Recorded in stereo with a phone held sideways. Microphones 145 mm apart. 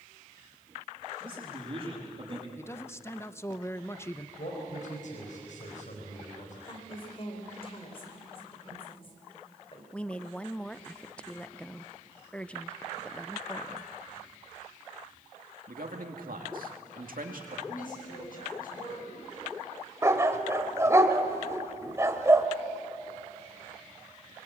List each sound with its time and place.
1.2 s a man speaking: 35° right (ahead or behind), 6 m
2.6 s a man speaking: 15° left (ahead or behind), 0.6 m
4.4 s a man speaking: 60° left (ahead or behind), 4.5 m
6.7 s a woman speaking: 40° left (ahead or behind), 4 m
9.9 s a woman speaking: 10° left (ahead or behind), 0.6 m
15.7 s a man speaking: 75° right (ahead or behind), 2.5 m
17.7 s a woman speaking: 70° left (ahead or behind), 7 m
20.0 s a dog barking: 20° right (ahead or behind), 1.2 m